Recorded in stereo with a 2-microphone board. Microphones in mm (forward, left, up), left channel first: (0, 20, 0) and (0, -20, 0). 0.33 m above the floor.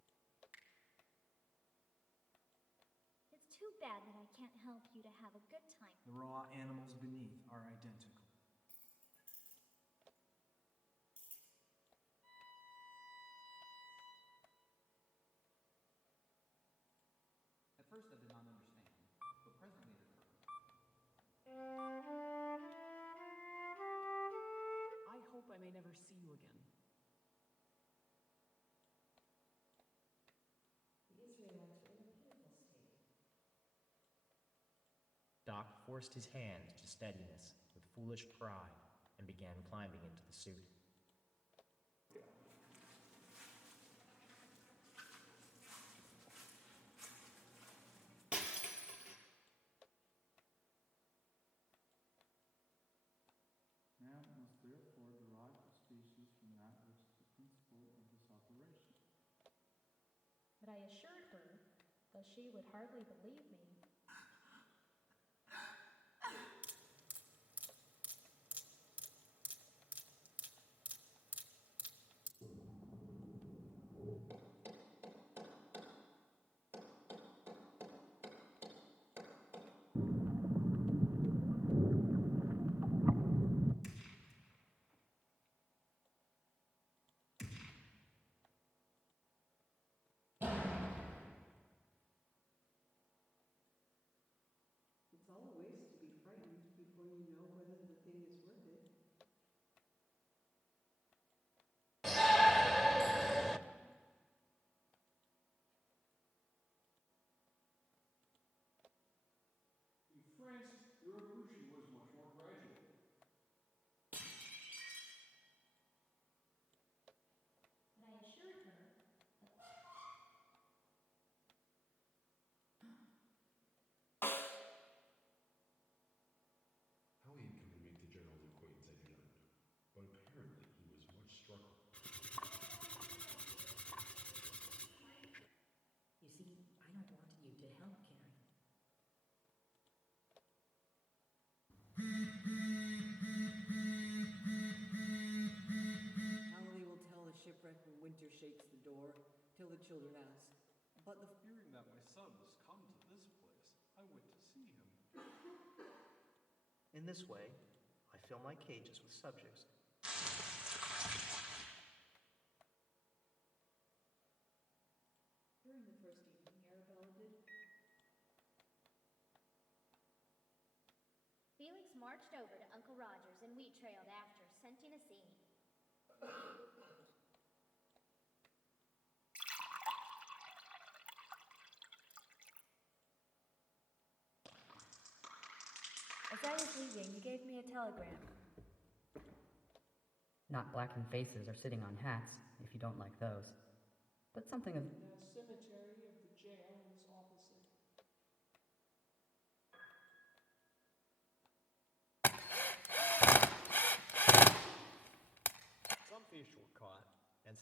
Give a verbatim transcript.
It's too bad that I can't help you to have a good time. The raw animals beneath are identical. At first I did not understand, but presently it occurred. I hope I may never see you again. The Israelites were in a pitiful state. Doc forced his hand to steadiness with foolish pride and began climbing into the suit. Man must therefore derive a species from that which is the principle of this operation. But I assured her, though she would hardly believe me. It's all a waste to be frightened before you know whether the thing is worth it. In France, the revolution was much more gradual. But I assured her How he had come to make the general's acquaintance I do not know, but apparently he was much struck. You see, I don't want you to help Karen. Halley will tell the shipwreck when winter shakes the door, till the children ask. But the hearing that my son was come to this place, I went to see him. In this way, I fill my cages with subjects. During the first evening, Arabella did. Felix marched over to Uncle Roger's and we trailed after, scenting a scene. As I was leaving, you gave me a telegram. Not blackened faces or sitting on hats, if you don't like those. But something of... The cemetery of the jail is opposite. Some fish were caught,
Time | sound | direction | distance
0.5 | a finger snap | 40° right (ahead or behind) | 2 m
3.3 | a woman speaking | 30° right (ahead or behind) | 1.0 m
6.0 | a man speaking | 15° right (ahead or behind) | 2.5 m
8.7 | keys jangling | 35° left (ahead or behind) | 6.5 m
12.2 | a violin | 25° right (ahead or behind) | 5.5 m
17.8 | a man speaking | 5° right (ahead or behind) | 2.5 m
19.2 | a camera shutter | 25° right (ahead or behind) | 0.7 m
21.5 | a flute | 30° left (ahead or behind) | 1.3 m
25.1 | a woman speaking | 15° right (ahead or behind) | 1.1 m
31.1 | a woman speaking | 25° left (ahead or behind) | 9 m
35.5 | a man speaking | 10° right (ahead or behind) | 0.9 m
42.1 | footsteps | 25° right (ahead or behind) | 3 m
48.3 | breaking glass | 25° right (ahead or behind) | 3 m
54.0 | a man speaking | 45° right (ahead or behind) | 2.5 m
60.6 | a woman speaking | 10° right (ahead or behind) | 1.4 m
64.1 | crying | 60° right (ahead or behind) | 3 m
66.6 | dripping | 45° right (ahead or behind) | 1.2 m
72.4 | breathing | 20° left (ahead or behind) | 4 m
74.3 | a thud | 65° right (ahead or behind) | 3 m
80.0 | breathing | 75° right (ahead or behind) | 0.6 m
83.8 | a gunshot | 5° right (ahead or behind) | 3 m
90.4 | a door slam | 50° right (ahead or behind) | 6.5 m
95.1 | a woman speaking | 15° left (ahead or behind) | 4 m
102.0 | a shout | centre (ahead or behind) | 1.0 m
110.1 | a man speaking | centre (ahead or behind) | 9.5 m
114.1 | dishes clattering | 45° right (ahead or behind) | 6 m
118.0 | a woman speaking | 40° left (ahead or behind) | 9.5 m
119.6 | a squeak | 45° right (ahead or behind) | 6 m
122.8 | a gasp | 20° right (ahead or behind) | 6.5 m
124.2 | a snare drum | 60° left (ahead or behind) | 1.6 m
127.2 | a man speaking | 25° left (ahead or behind) | 6 m
131.9 | cutlery clinking | 30° left (ahead or behind) | 0.5 m
136.2 | a man speaking | 25° left (ahead or behind) | 5 m
141.7 | a phone buzzing | 45° left (ahead or behind) | 5 m
146.5 | a man speaking | 55° right (ahead or behind) | 1.6 m
151.4 | a man speaking | 10° right (ahead or behind) | 2.5 m
155.1 | a cough | 25° left (ahead or behind) | 3 m
156.9 | a man speaking | 30° right (ahead or behind) | 1.3 m
160.0 | crumpling | 20° right (ahead or behind) | 3.5 m
165.6 | a woman speaking | centre (ahead or behind) | 6.5 m
167.5 | a microwave | 30° left (ahead or behind) | 1.0 m
171.6 | a woman speaking | 25° right (ahead or behind) | 1.2 m
176.1 | a cough | 50° right (ahead or behind) | 1.3 m
179.3 | a splash | 30° right (ahead or behind) | 0.8 m
184.4 | a crack | 10° right (ahead or behind) | 6.5 m
186.3 | a woman speaking | 50° right (ahead or behind) | 1.4 m
188.0 | a thud | 30° right (ahead or behind) | 2.5 m
190.5 | a man speaking | 35° left (ahead or behind) | 1.1 m
195.0 | a woman speaking | 15° right (ahead or behind) | 6 m
199.7 | a piano | 30° right (ahead or behind) | 9.5 m
202.2 | a drill | 55° left (ahead or behind) | 0.5 m
206.1 | a man speaking | 20° left (ahead or behind) | 1.0 m